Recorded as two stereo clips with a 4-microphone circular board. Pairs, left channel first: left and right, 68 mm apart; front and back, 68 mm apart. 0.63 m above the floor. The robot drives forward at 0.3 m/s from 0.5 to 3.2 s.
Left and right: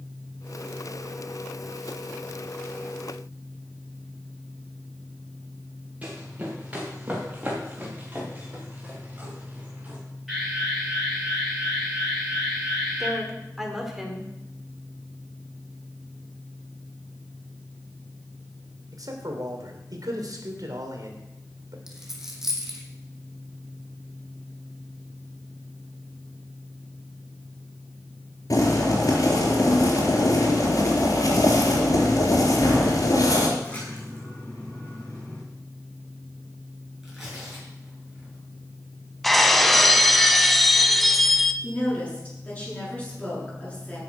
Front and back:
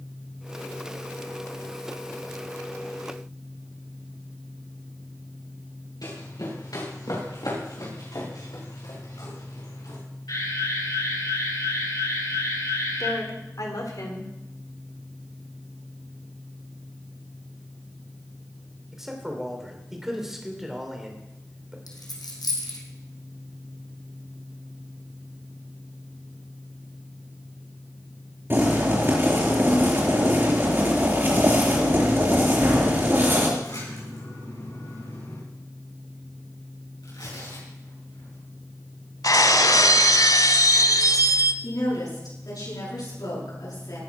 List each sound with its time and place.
6.0 s running footsteps: 20° right, 5 m; by 10.0 s 25° right, 8 m
10.3 s an alarm: 5° right, 8 m
13.0 s a woman speaking: 5° right, 2 m
18.9 s a man speaking: 95° right, 2.5 m
21.9 s a dropped coin: 5° right, 3 m
28.5 s boiling: 125° left, 3.5 m
33.6 s a splash: 25° left, 8.5 m
37.0 s tearing paper: 5° right, 8 m
39.2 s breaking glass: 5° left, 0.8 m
41.6 s a woman speaking: 15° left, 8 m